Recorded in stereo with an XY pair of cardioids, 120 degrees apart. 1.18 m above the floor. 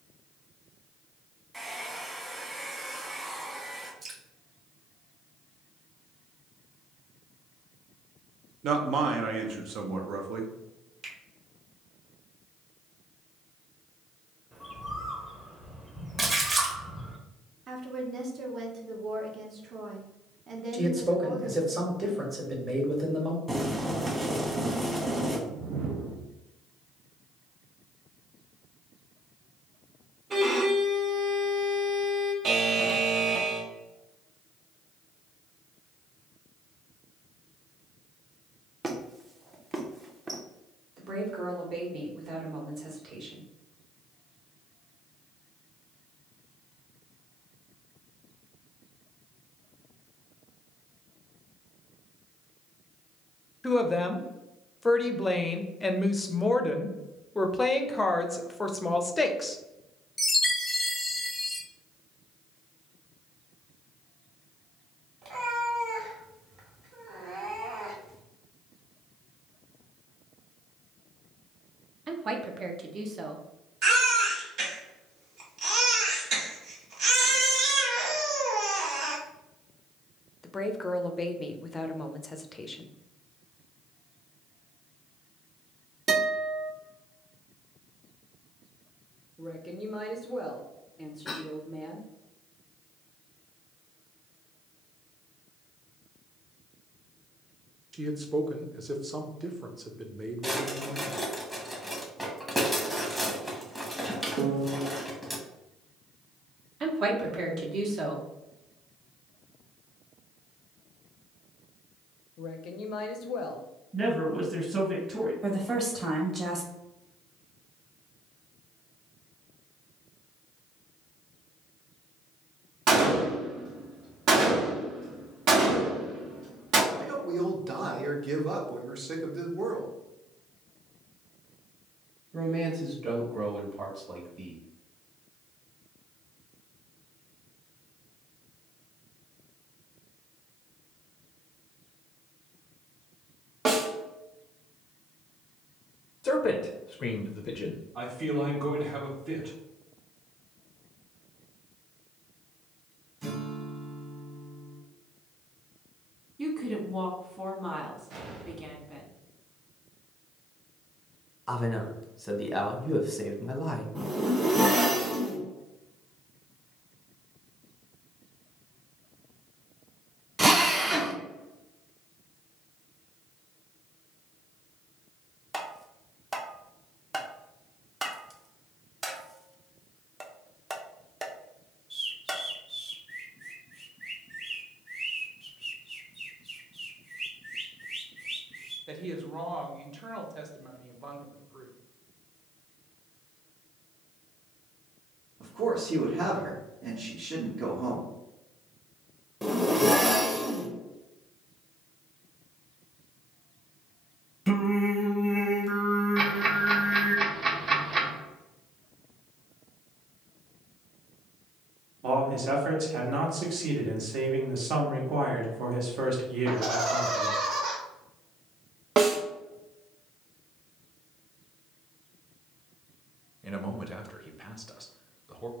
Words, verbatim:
Not mine, I answered somewhat roughly. Afterward, Nestor went to the war against Troy, and then she had spoken as if some difference had been made within the moment. The brave girl obeyed me without a moment's hesitation. Two of them, Ferdy Blaine and Moose Morden, were playing cards for small stakes. I'm quite prepared to do so. The brave girl obeyed me without a moment's hesitation. Reckon you might as well, answered the old man. She had spoken as if some difference had been made within the moment. I'm quite prepared to do so. Reckon you might as well. Never was there so victorious. For the first time, Jasper. Die or give up when we're sick of this world. Romances don't grow in parts like these. Serpent! Screamed the pigeon. I feel I'm going to have a fit. You couldn't walk four miles, began Ben. Avenant, said the owl, you have saved my life. That he is wrong, internal testimony abundantly proved. Of course he would have her, and she shouldn't go home. All his efforts had not succeeded in saving the sum required for his first year at home. In a moment after he passed us, the horse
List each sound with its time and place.
1.5 s a hair dryer: 15° right, 1.3 m
4.0 s dripping: 40° right, 1.0 m
8.6 s a man speaking: 65° right, 0.8 m
11.0 s a finger snap: 40° right, 1.3 m
14.5 s a bird: 15° right, 0.8 m
16.2 s a splash: 25° right, 1.1 m
17.7 s a woman speaking: 45° right, 0.8 m
20.7 s a man speaking: 30° right, 1.4 m
23.5 s boiling: 15° right, 1.2 m
25.5 s a whoosh: 65° right, 0.6 m
30.3 s a violin: 35° right, 1.1 m
32.4 s a buzzer: 50° right, 0.8 m
38.8 s a squeak: 25° right, 0.7 m
41.0 s a woman speaking: 50° right, 1.4 m
53.6 s a woman speaking: 15° left, 0.6 m
60.2 s a chime: 5° left, 0.8 m
65.2 s a cat meowing: 50° right, 1.5 m
72.1 s a woman speaking: 40° right, 0.5 m
73.8 s a baby crying: 70° right, 1.7 m
80.4 s a woman speaking: 25° left, 0.5 m
86.1 s a guitar: 45° right, 1.2 m
89.4 s a woman speaking: 10° right, 0.7 m
91.2 s a cough: 30° left, 0.6 m
97.9 s a man speaking: 20° right, 0.7 m
100.4 s a drawer: 5° right, 0.9 m
104.4 s a piano: 40° right, 0.9 m
106.8 s a woman speaking: 55° right, 1.3 m
112.4 s a woman speaking: 70° left, 0.6 m
113.9 s a man speaking: 20° right, 1.6 m
115.4 s a woman speaking: 35° right, 1.6 m
122.9 s a gunshot: 70° right, 1.3 m
126.9 s a man speaking: 40° right, 1.0 m
132.3 s a man speaking: 40° right, 1.5 m
143.7 s a snare drum: 45° right, 1.1 m
146.2 s a man speaking: 45° left, 0.5 m
147.9 s a man speaking: 40° right, 1.1 m
153.2 s a guitar: 25° right, 1.5 m
156.4 s a woman speaking: 15° right, 1.2 m
158.1 s an explosion: 60° right, 0.9 m
161.5 s a man speaking: straight ahead, 0.9 m
163.9 s a zipper: 15° right, 1.3 m
170.4 s a drill: 20° right, 0.6 m
175.5 s tapping: 15° right, 0.6 m
181.9 s a bird: 10° right, 1.1 m
188.9 s a woman speaking: 30° right, 0.9 m
195.4 s a man speaking: 50° right, 1.0 m
199.4 s a zipper: straight ahead, 0.7 m
204.5 s singing: straight ahead, 0.8 m
206.2 s ticking: 45° right, 1.3 m
212.0 s a man speaking: 65° right, 1.3 m
216.4 s laughter: 60° right, 1.1 m
219.0 s a snare drum: 45° right, 0.9 m
223.4 s a man speaking: 5° right, 0.8 m